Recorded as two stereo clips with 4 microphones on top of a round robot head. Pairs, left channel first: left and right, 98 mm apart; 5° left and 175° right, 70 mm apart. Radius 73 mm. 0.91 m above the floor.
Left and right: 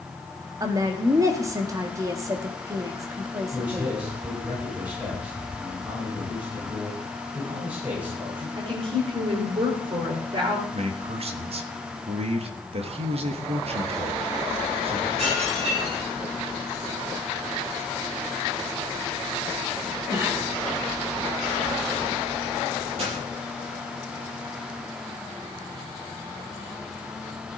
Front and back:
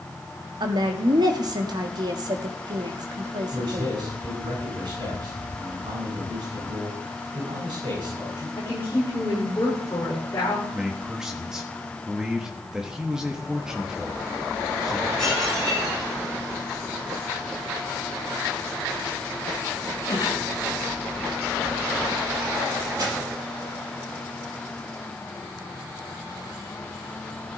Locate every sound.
0.6 s a woman speaking: 150° right, 1.6 m
3.5 s a man speaking: 160° right, 8.5 m
8.6 s a woman speaking: 55° right, 4 m
10.7 s a man speaking: 90° right, 1.4 m
15.2 s dishes clattering: 80° right, 7.5 m
20.1 s a cough: 40° right, 5 m
23.0 s a dropped coin: 125° right, 8.5 m